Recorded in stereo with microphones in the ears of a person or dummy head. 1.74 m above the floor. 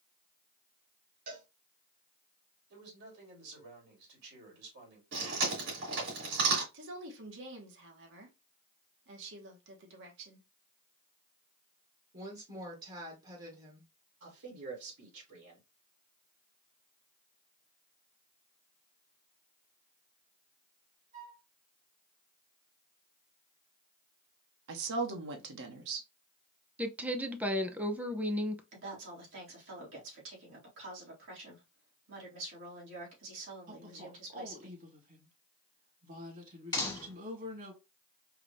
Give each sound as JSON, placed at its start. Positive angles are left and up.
{"t": 1.3, "sound": "a cowbell", "side_deg": -50, "distance_m": 2.0}
{"t": 2.7, "sound": "a man speaking", "side_deg": -60, "distance_m": 3.0}
{"t": 5.1, "sound": "chewing", "side_deg": -60, "distance_m": 3.0}
{"t": 6.7, "sound": "a woman speaking", "side_deg": -65, "distance_m": 1.8}
{"t": 12.1, "sound": "a woman speaking", "side_deg": -35, "distance_m": 1.6}
{"t": 14.2, "sound": "a man speaking", "side_deg": -65, "distance_m": 2.5}
{"t": 21.1, "sound": "a flute", "side_deg": -40, "distance_m": 1.8}
{"t": 24.7, "sound": "a woman speaking", "side_deg": -60, "distance_m": 1.0}
{"t": 26.8, "sound": "a woman speaking", "side_deg": -10, "distance_m": 0.7}
{"t": 28.7, "sound": "a woman speaking", "side_deg": -70, "distance_m": 3.0}
{"t": 33.7, "sound": "a woman speaking", "side_deg": -50, "distance_m": 2.5}
{"t": 36.7, "sound": "a door slam", "side_deg": 20, "distance_m": 1.1}